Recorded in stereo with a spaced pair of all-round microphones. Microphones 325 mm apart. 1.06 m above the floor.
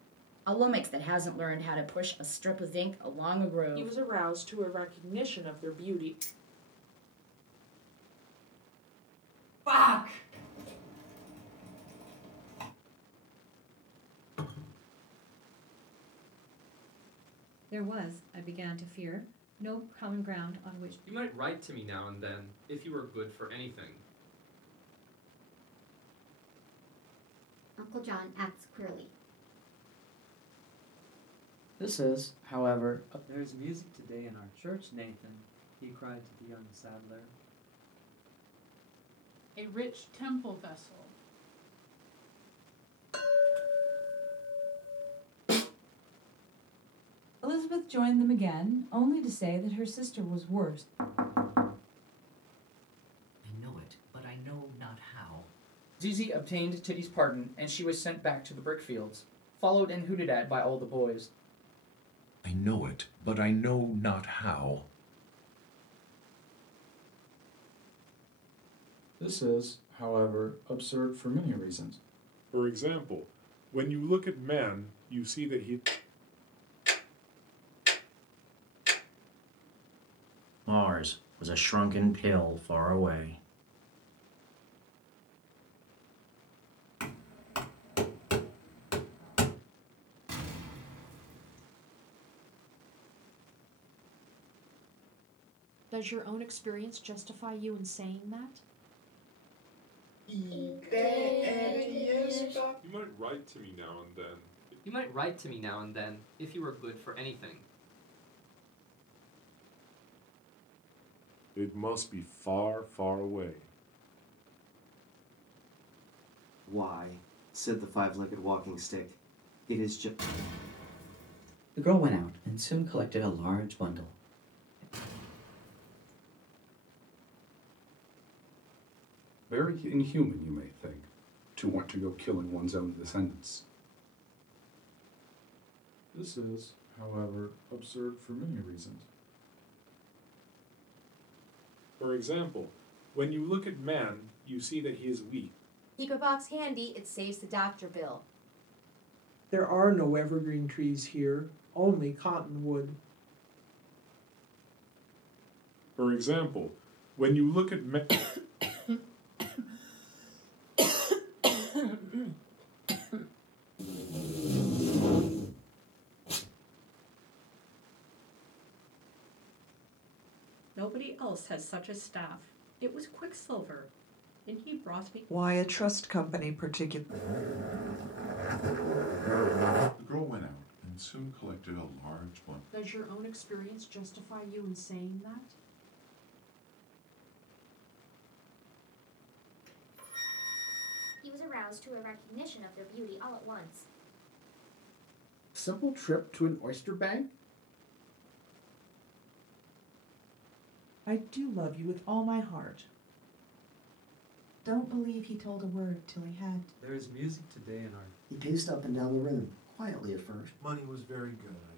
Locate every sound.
0.5 s a woman speaking: 35° right (ahead or behind), 0.7 m
3.8 s a woman speaking: 15° right (ahead or behind), 0.9 m
6.2 s keys jangling: 55° left (ahead or behind), 1.0 m
9.7 s a shout: 20° right (ahead or behind), 1.4 m
14.4 s a cupboard door: 55° left (ahead or behind), 0.5 m
17.7 s a woman speaking: 25° right (ahead or behind), 0.9 m
21.1 s a man speaking: 35° right (ahead or behind), 1.1 m
27.8 s a woman speaking: 45° right (ahead or behind), 0.8 m
31.8 s a man speaking: 5° left (ahead or behind), 0.9 m
33.3 s a man speaking: 40° right (ahead or behind), 0.8 m
39.6 s a woman speaking: 10° right (ahead or behind), 1.7 m
43.1 s a chime: 50° right (ahead or behind), 1.7 m
45.5 s a snare drum: 35° left (ahead or behind), 1.2 m
47.4 s a woman speaking: 35° right (ahead or behind), 1.6 m
51.0 s knocking: 55° right (ahead or behind), 0.7 m
53.4 s a man speaking: 55° right (ahead or behind), 1.8 m
56.0 s a man speaking: 10° left (ahead or behind), 0.8 m
62.4 s a man speaking: 35° left (ahead or behind), 0.6 m
69.2 s a man speaking: 15° right (ahead or behind), 1.2 m
72.5 s a man speaking: 30° right (ahead or behind), 0.5 m
75.9 s ticking: 35° left (ahead or behind), 1.4 m
80.7 s a man speaking: 45° right (ahead or behind), 0.7 m
87.0 s knocking: 50° left (ahead or behind), 1.4 m
90.3 s an explosion: 70° right (ahead or behind), 1.7 m
95.9 s a woman speaking: 20° right (ahead or behind), 0.6 m
100.3 s singing: 30° left (ahead or behind), 1.2 m
102.8 s a man speaking: 20° right (ahead or behind), 1.1 m
104.8 s a man speaking: 5° left (ahead or behind), 1.2 m
111.6 s a man speaking: 5° left (ahead or behind), 0.5 m
116.7 s a man speaking: 10° right (ahead or behind), 1.4 m
120.2 s an explosion: 70° right (ahead or behind), 1.4 m
121.8 s a man speaking: 25° right (ahead or behind), 1.5 m
124.9 s an explosion: 50° right (ahead or behind), 1.7 m
129.5 s a man speaking: 25° right (ahead or behind), 1.3 m
136.1 s a man speaking: 45° right (ahead or behind), 1.0 m
142.0 s a man speaking: 20° right (ahead or behind), 1.1 m
146.0 s a woman speaking: 10° right (ahead or behind), 1.0 m
149.5 s a woman speaking: 25° right (ahead or behind), 1.0 m
156.0 s a man speaking: centre (ahead or behind), 0.9 m
158.1 s a cough: 15° right (ahead or behind), 0.6 m
163.8 s tape being pulled: 20° left (ahead or behind), 0.7 m
170.8 s a woman speaking: 40° right (ahead or behind), 0.9 m
175.3 s a woman speaking: 10° left (ahead or behind), 0.7 m
177.1 s a zipper: 35° right (ahead or behind), 1.0 m
180.0 s a man speaking: 45° left (ahead or behind), 1.1 m
182.7 s a woman speaking: 30° left (ahead or behind), 1.0 m
189.7 s a flute: 35° right (ahead or behind), 1.6 m
191.2 s a woman speaking: 65° right (ahead or behind), 1.6 m
195.6 s a man speaking: 30° left (ahead or behind), 0.5 m
201.1 s a woman speaking: 20° right (ahead or behind), 0.6 m
204.7 s a woman speaking: 60° right (ahead or behind), 1.8 m
206.8 s a man speaking: 40° right (ahead or behind), 1.1 m
208.3 s a man speaking: 10° right (ahead or behind), 1.5 m
210.6 s a man speaking: 15° right (ahead or behind), 1.6 m